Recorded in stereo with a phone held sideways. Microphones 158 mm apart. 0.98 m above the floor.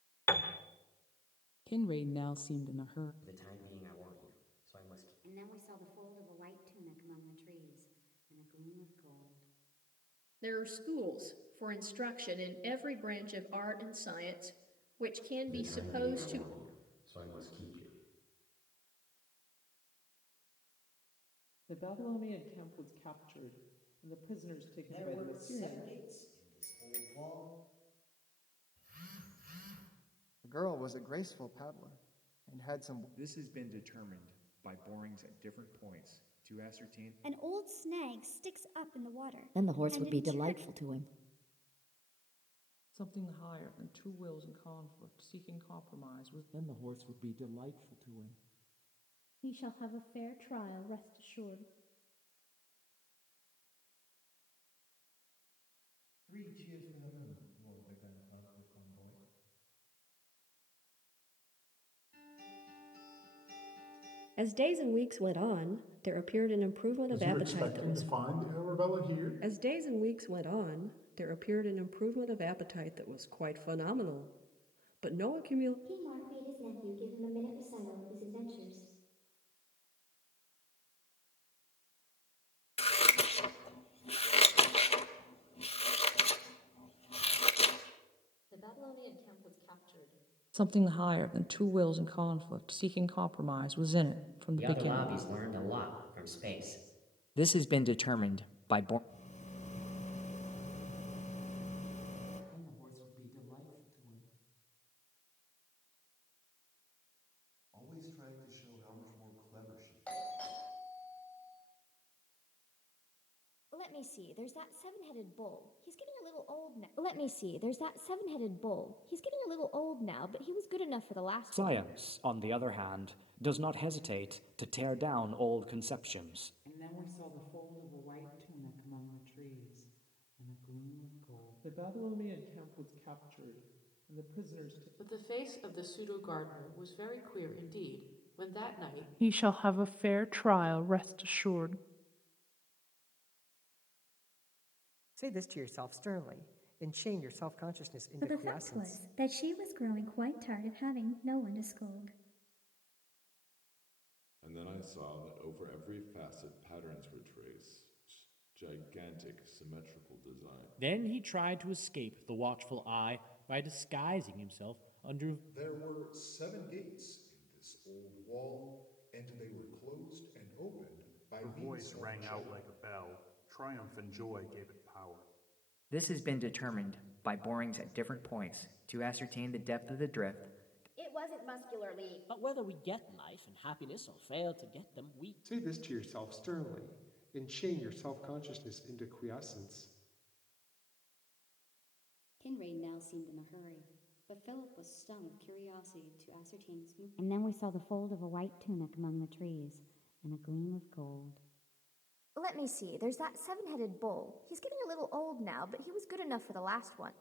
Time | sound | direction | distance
0.3 | a piano | 15° left (ahead or behind) | 1.5 m
1.7 | a woman speaking | 35° left (ahead or behind) | 0.7 m
3.2 | a man speaking | 20° left (ahead or behind) | 4 m
5.2 | a woman speaking | 80° right | 3 m
10.4 | a woman speaking | 65° right (ahead or behind) | 1.8 m
15.5 | a man speaking | 25° right (ahead or behind) | 5.5 m
21.7 | a woman speaking | 50° left (ahead or behind) | 1.5 m
24.9 | a man speaking | 40° left (ahead or behind) | 7 m
26.6 | a bicycle bell | 65° right (ahead or behind) | 3.5 m
28.8 | a phone buzzing | 65° right (ahead or behind) | 3 m
30.4 | a man speaking | 25° left (ahead or behind) | 1.0 m
33.2 | a man speaking | 65° right (ahead or behind) | 1.3 m
37.2 | a woman speaking | 45° right (ahead or behind) | 0.9 m
39.5 | a woman speaking | 45° right (ahead or behind) | 0.8 m
42.9 | a woman speaking | 30° left (ahead or behind) | 1.2 m
46.5 | a woman speaking | 40° right (ahead or behind) | 0.9 m
49.4 | a woman speaking | 55° left (ahead or behind) | 1.0 m
56.3 | a man speaking | 70° left (ahead or behind) | 6 m
62.1 | a guitar | 80° right | 7.5 m
64.4 | a woman speaking | 50° right (ahead or behind) | 0.9 m
67.1 | a man speaking | 35° right (ahead or behind) | 3.5 m
69.4 | a woman speaking | 65° right (ahead or behind) | 1.0 m
75.8 | a woman speaking | 45° right (ahead or behind) | 3.5 m
82.8 | scissors | 40° left (ahead or behind) | 1.1 m
88.5 | a woman speaking | 25° left (ahead or behind) | 3.5 m
90.5 | a woman speaking | 30° right (ahead or behind) | 0.7 m
94.6 | a man speaking | 75° right (ahead or behind) | 5.5 m
97.4 | a man speaking | 35° left (ahead or behind) | 0.5 m
99.1 | a rattle | 50° left (ahead or behind) | 3.5 m
102.5 | a woman speaking | 20° left (ahead or behind) | 6.5 m
107.7 | a man speaking | 20° right (ahead or behind) | 7.5 m
110.1 | a doorbell | 10° left (ahead or behind) | 8.5 m
113.7 | a woman speaking | 40° left (ahead or behind) | 1.2 m
117.0 | a woman speaking | 40° left (ahead or behind) | 0.6 m
121.5 | a man speaking | 35° right (ahead or behind) | 0.8 m
126.7 | a woman speaking | 80° left | 2.5 m
131.6 | a woman speaking | 50° right (ahead or behind) | 1.8 m
135.0 | a woman speaking | 30° left (ahead or behind) | 2.5 m
139.2 | a woman speaking | 10° right (ahead or behind) | 0.6 m
145.2 | a man speaking | 15° right (ahead or behind) | 0.8 m
148.2 | a woman speaking | 75° right (ahead or behind) | 1.4 m
154.4 | a man speaking | 55° right (ahead or behind) | 2 m
160.8 | a man speaking | 55° right (ahead or behind) | 0.6 m
165.5 | a man speaking | 80° left | 5 m
171.4 | a man speaking | 20° right (ahead or behind) | 2 m
175.9 | a man speaking | 10° left (ahead or behind) | 1.3 m
181.0 | a woman speaking | 5° left (ahead or behind) | 3 m
182.3 | a man speaking | 35° left (ahead or behind) | 0.9 m
185.4 | a man speaking | 5° left (ahead or behind) | 1.9 m
192.4 | a woman speaking | 45° left (ahead or behind) | 1.9 m
197.2 | a woman speaking | 45° left (ahead or behind) | 0.5 m
202.4 | a woman speaking | 15° right (ahead or behind) | 0.9 m